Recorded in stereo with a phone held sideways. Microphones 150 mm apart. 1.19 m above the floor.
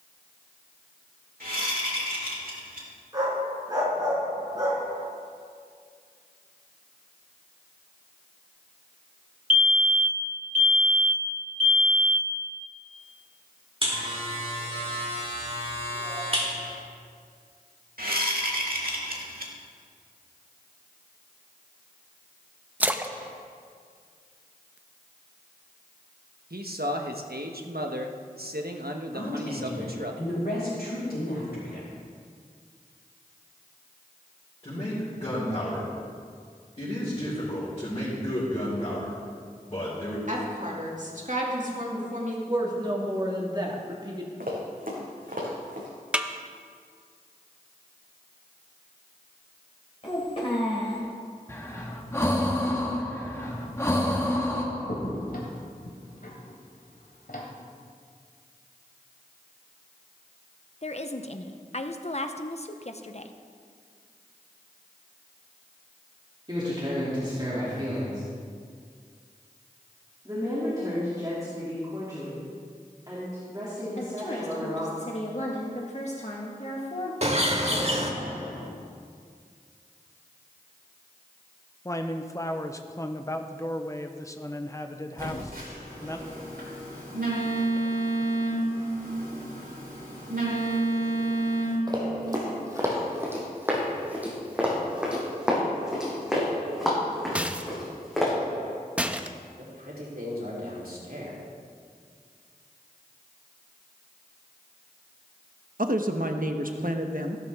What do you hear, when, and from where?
1.4 s a whoosh: 70° right (ahead or behind), 3 m
3.1 s a dog barking: 25° right (ahead or behind), 5 m
9.5 s a fire alarm: 50° right (ahead or behind), 2.5 m
13.8 s a buzzer: 40° right (ahead or behind), 3.5 m
18.0 s a whoosh: 70° right (ahead or behind), 1.9 m
22.8 s a splash: 10° right (ahead or behind), 0.6 m
26.5 s a man speaking: 80° right, 1.1 m
29.1 s a woman speaking: 85° left, 5 m
34.6 s a man speaking: 35° left (ahead or behind), 4.5 m
40.3 s a woman speaking: 50° right (ahead or behind), 2.5 m
42.5 s a woman speaking: 30° right (ahead or behind), 1.8 m
44.4 s running footsteps: 70° right (ahead or behind), 4 m; by 45.9 s 60° right (ahead or behind), 4 m
46.1 s a snare drum: 5° right (ahead or behind), 0.6 m
50.0 s a child speaking: 40° left (ahead or behind), 3 m
51.5 s breathing: 15° left (ahead or behind), 1.5 m
54.8 s a crack: 70° left (ahead or behind), 2 m
60.8 s a woman speaking: 45° left (ahead or behind), 0.8 m
66.5 s a man speaking: 30° right (ahead or behind), 3 m
70.2 s a woman speaking: 25° right (ahead or behind), 2.5 m
74.0 s a woman speaking: 50° left (ahead or behind), 1.6 m
77.2 s a bird: 45° right (ahead or behind), 1.2 m
81.8 s a man speaking: 20° left (ahead or behind), 0.8 m
85.2 s a phone buzzing: 80° right, 4 m
91.9 s running footsteps: 25° right (ahead or behind), 3 m; by 98.3 s centre (ahead or behind), 6.5 m
97.3 s a rattle: 10° right (ahead or behind), 0.6 m
99.6 s a man speaking: 75° right (ahead or behind), 3.5 m
105.8 s a woman speaking: 65° right (ahead or behind), 1.0 m